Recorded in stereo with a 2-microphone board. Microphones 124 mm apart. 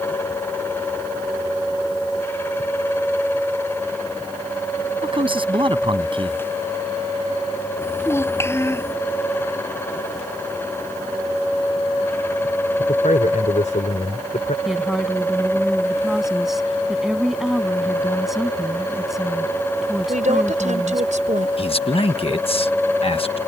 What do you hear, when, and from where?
5.0 s a man speaking: 45° right (ahead or behind)
7.8 s a child speaking: 20° left (ahead or behind)
12.8 s a man speaking: 75° left (ahead or behind)
14.7 s a woman speaking: centre (ahead or behind)
20.1 s a woman speaking: 80° right
21.6 s a man speaking: 50° left (ahead or behind)